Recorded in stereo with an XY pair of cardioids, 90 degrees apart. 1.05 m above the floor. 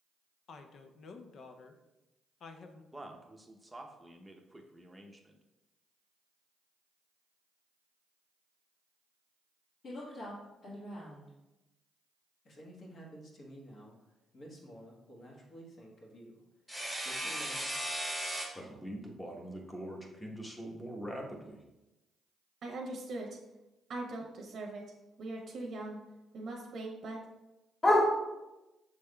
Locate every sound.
0.5 s a woman speaking: 65° left, 0.5 m
2.9 s a man speaking: 10° right, 0.7 m
9.8 s a woman speaking: 65° left, 1.5 m
12.4 s a man speaking: 55° left, 1.1 m
16.7 s hammering: 20° left, 1.5 m
18.6 s a man speaking: 15° left, 1.0 m
22.6 s a woman speaking: 60° right, 0.8 m
27.8 s a dog barking: 40° left, 1.8 m